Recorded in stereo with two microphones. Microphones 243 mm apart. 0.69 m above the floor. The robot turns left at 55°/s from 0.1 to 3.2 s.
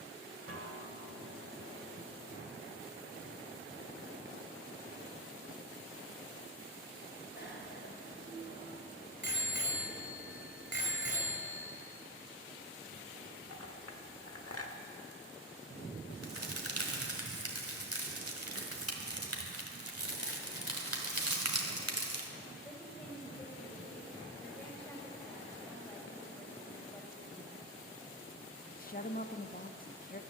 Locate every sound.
0.5 s a guitar: 55° right, 1.5 m; by 2.6 s 170° right, 1.5 m
7.4 s a bicycle bell: 45° left (ahead or behind), 2 m
13.5 s a clink: 70° left (ahead or behind), 1.0 m
16.2 s a crack: 65° right (ahead or behind), 1.7 m
22.6 s a woman speaking: 20° left (ahead or behind), 2.5 m
28.7 s a woman speaking: 35° left (ahead or behind), 0.5 m